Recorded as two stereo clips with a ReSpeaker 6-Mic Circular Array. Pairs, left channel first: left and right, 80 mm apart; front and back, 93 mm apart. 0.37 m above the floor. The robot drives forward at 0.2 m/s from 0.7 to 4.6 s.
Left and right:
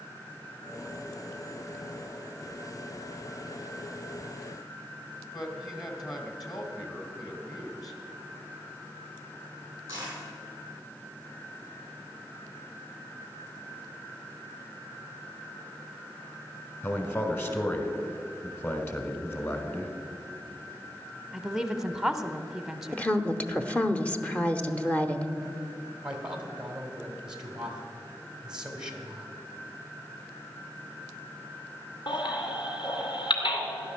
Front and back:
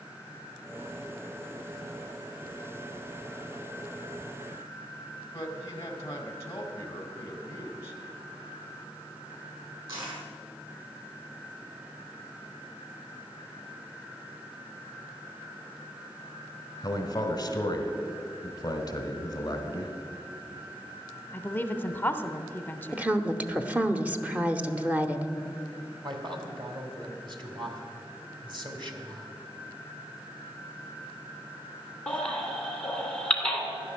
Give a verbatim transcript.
But he had time to tell Peter a bit of news. Telling Father's story, replied Teddy with alacrity. I believe it's impossible, he ventured. The Count looked profoundly surprised and delighted. My father got over it, Mister Watson, and so shall I.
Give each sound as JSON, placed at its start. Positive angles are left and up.
{"t": 5.3, "sound": "a man speaking", "azimuth_deg": 60, "distance_m": 2.0}
{"t": 9.9, "sound": "a dropped coin", "azimuth_deg": -145, "distance_m": 5.5}
{"t": 16.8, "sound": "a man speaking", "azimuth_deg": 35, "distance_m": 1.7}
{"t": 21.3, "sound": "a woman speaking", "azimuth_deg": -20, "distance_m": 0.8}
{"t": 22.9, "sound": "a woman speaking", "azimuth_deg": 135, "distance_m": 0.8}
{"t": 26.0, "sound": "a man speaking", "azimuth_deg": -170, "distance_m": 2.0}
{"t": 32.1, "sound": "a baby crying", "azimuth_deg": 80, "distance_m": 2.0}